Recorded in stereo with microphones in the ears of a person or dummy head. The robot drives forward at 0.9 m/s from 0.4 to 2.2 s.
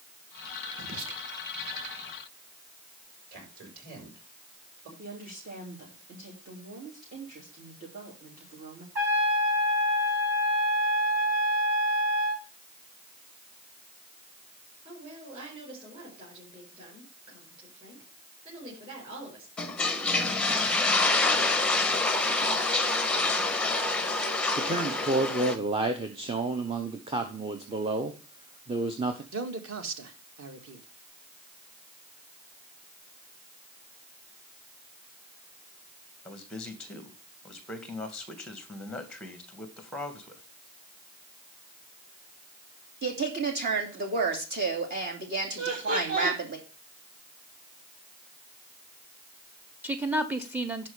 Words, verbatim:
Cats are tend. But we understand them and take the warmest interest in the development of the Roman. Oh, well, I noticed a lot of dodging being done, commented Frank. Not only for that, all of us. He turned toward where the light had shone among the cottonwoods below. There was nothing. Dome de Costa, I repeat. I was busy too. I was breaking off switches from the nut trees to whip the frogs with. He had taken a turn for the worse, too, and began to decline rapidly. She cannot be seen until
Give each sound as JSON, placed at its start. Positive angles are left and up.
{"t": 0.8, "sound": "whispering", "side_deg": -70, "distance_m": 2.0}
{"t": 3.3, "sound": "a man speaking", "side_deg": -55, "distance_m": 6.5}
{"t": 5.0, "sound": "a woman speaking", "side_deg": -40, "distance_m": 3.0}
{"t": 8.9, "sound": "a trumpet", "side_deg": -10, "distance_m": 4.0}
{"t": 14.8, "sound": "a woman speaking", "side_deg": -35, "distance_m": 5.0}
{"t": 19.6, "sound": "a toilet flushing", "side_deg": 5, "distance_m": 1.0}
{"t": 24.6, "sound": "a man speaking", "side_deg": -30, "distance_m": 0.9}
{"t": 29.3, "sound": "a man speaking", "side_deg": -75, "distance_m": 1.8}
{"t": 36.2, "sound": "a man speaking", "side_deg": 5, "distance_m": 1.8}
{"t": 43.0, "sound": "a woman speaking", "side_deg": -55, "distance_m": 2.5}
{"t": 45.6, "sound": "laughter", "side_deg": -80, "distance_m": 3.0}
{"t": 49.8, "sound": "a woman speaking", "side_deg": -10, "distance_m": 1.0}